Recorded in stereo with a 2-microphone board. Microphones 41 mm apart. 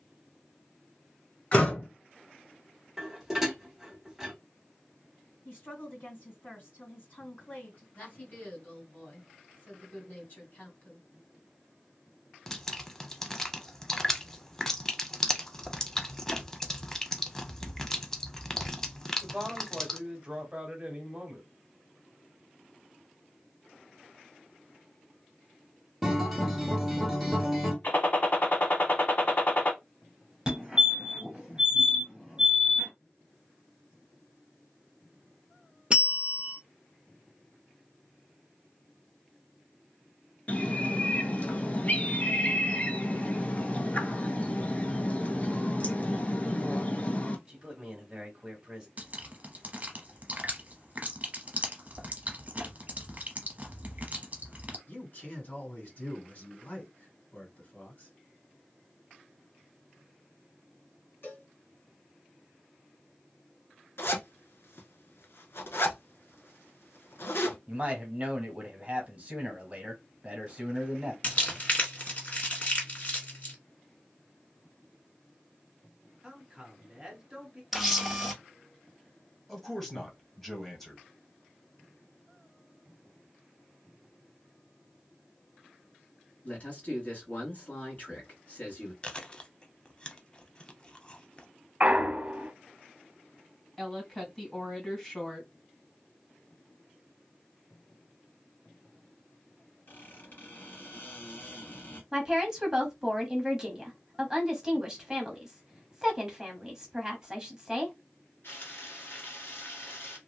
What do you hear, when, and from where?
1.5 s a door slam: 30° left (ahead or behind), 1.6 m
3.0 s dishes clattering: 10° right (ahead or behind), 1.1 m
5.5 s a woman speaking: 55° left (ahead or behind), 2.5 m
8.0 s a woman speaking: 40° left (ahead or behind), 2 m
12.5 s dripping: 10° left (ahead or behind), 0.5 m
19.2 s a woman speaking: 25° right (ahead or behind), 1.1 m
26.0 s a guitar: centre (ahead or behind), 1.2 m
27.8 s a gunshot: 45° left (ahead or behind), 0.7 m
30.5 s a fire alarm: 20° right (ahead or behind), 2 m
35.9 s a bell: 25° right (ahead or behind), 0.7 m
40.5 s a bird: 40° left (ahead or behind), 0.6 m
47.5 s a man speaking: 20° right (ahead or behind), 1.0 m
49.0 s dripping: 40° right (ahead or behind), 0.6 m
54.9 s a man speaking: 45° left (ahead or behind), 2 m
61.2 s a cowbell: 55° left (ahead or behind), 2.0 m
64.0 s a zipper: 75° left (ahead or behind), 0.9 m
67.7 s a man speaking: 35° right (ahead or behind), 1.3 m
71.2 s crumpling: 35° left (ahead or behind), 1.3 m
76.2 s a man speaking: 15° right (ahead or behind), 1.7 m
77.7 s a camera shutter: centre (ahead or behind), 0.8 m
79.5 s a man speaking: 5° left (ahead or behind), 1.2 m
86.4 s a man speaking: 40° left (ahead or behind), 1.4 m
89.0 s chewing: 25° left (ahead or behind), 0.5 m
91.8 s a clunk: 35° right (ahead or behind), 0.6 m
93.8 s a woman speaking: 10° left (ahead or behind), 1.6 m
99.9 s a squeak: 60° left (ahead or behind), 1.2 m
102.1 s a woman speaking: 15° right (ahead or behind), 1.0 m
108.4 s frying: 70° left (ahead or behind), 1.5 m